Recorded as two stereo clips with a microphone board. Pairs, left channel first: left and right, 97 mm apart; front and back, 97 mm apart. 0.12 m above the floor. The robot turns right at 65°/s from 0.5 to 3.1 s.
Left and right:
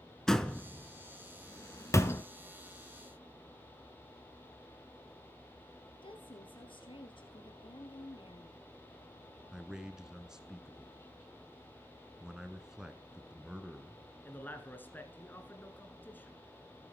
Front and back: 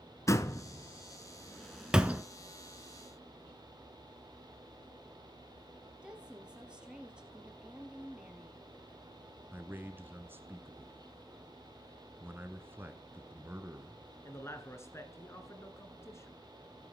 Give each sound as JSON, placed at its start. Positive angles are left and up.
{"t": 0.3, "sound": "a door slam", "azimuth_deg": 10, "distance_m": 0.8}
{"t": 5.9, "sound": "a woman speaking", "azimuth_deg": 100, "distance_m": 2.5}
{"t": 9.5, "sound": "a man speaking", "azimuth_deg": -165, "distance_m": 1.1}
{"t": 14.2, "sound": "a man speaking", "azimuth_deg": 35, "distance_m": 1.8}